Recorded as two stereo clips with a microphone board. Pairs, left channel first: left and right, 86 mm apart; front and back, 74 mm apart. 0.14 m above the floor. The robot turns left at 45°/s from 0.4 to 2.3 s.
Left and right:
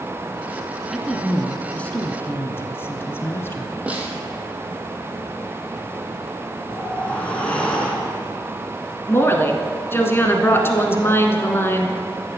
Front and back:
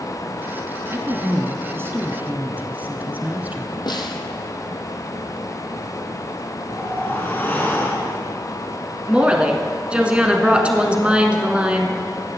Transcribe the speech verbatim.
I think more of the story illuminates Satan's ministry. Morally, Josiana brought to one's mind the line,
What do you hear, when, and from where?
0.9 s a woman speaking: 170° right, 1.2 m; by 3.8 s 130° left, 1.2 m
3.9 s a snare drum: 15° right, 1.3 m
6.6 s a whoosh: 25° left, 1.9 m
9.1 s a woman speaking: 120° left, 1.2 m